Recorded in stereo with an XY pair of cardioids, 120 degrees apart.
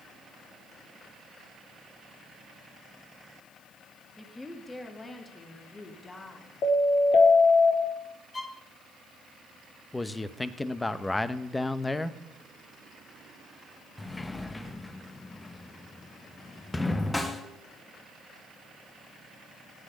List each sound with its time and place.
4.2 s a woman speaking: 5° left, 2 m; by 6.5 s 25° left, 4 m
6.6 s a siren: 55° left, 4 m
8.3 s a violin: 25° left, 2.0 m
9.9 s a man speaking: 15° left, 1.0 m
14.0 s a sliding door: 10° left, 0.8 m
17.1 s a snare drum: 15° left, 3 m